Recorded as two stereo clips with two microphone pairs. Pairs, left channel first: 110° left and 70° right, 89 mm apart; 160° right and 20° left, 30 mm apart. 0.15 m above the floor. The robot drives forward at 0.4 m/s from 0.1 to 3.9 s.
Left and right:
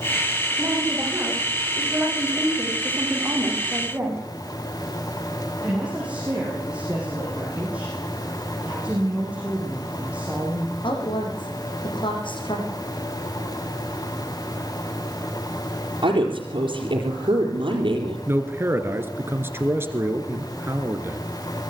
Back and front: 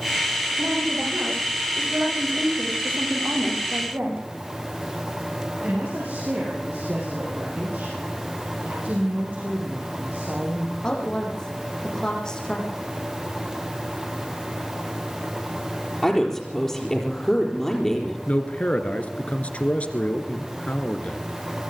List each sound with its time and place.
0.6 s a woman speaking: straight ahead, 9.5 m
5.6 s a woman speaking: 10° left, 7 m
10.8 s a woman speaking: 135° left, 7.5 m
16.0 s a woman speaking: 80° right, 4 m
18.3 s a man speaking: 125° right, 2.5 m